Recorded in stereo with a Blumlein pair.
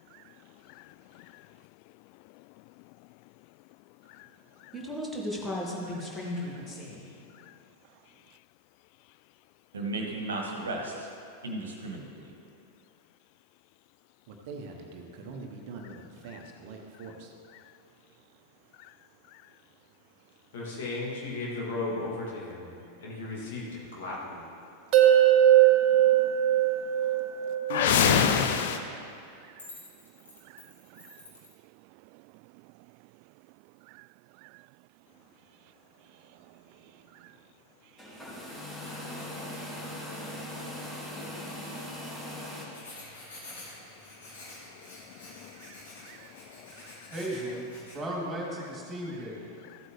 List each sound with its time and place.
4.7 s a woman speaking: 10° right, 1.7 m; by 7.1 s 35° left, 3.5 m
9.7 s a man speaking: 70° right, 1.5 m
14.3 s a man speaking: 50° right, 1.2 m
20.5 s a man speaking: 55° left, 2.5 m
24.9 s a bell: 40° right, 1.2 m
27.7 s a whoosh: 55° left, 0.6 m
29.6 s keys jangling: 70° left, 2 m
38.0 s a hair dryer: 15° left, 3.5 m
42.7 s writing: 55° left, 2.5 m
47.1 s a man speaking: 20° right, 3 m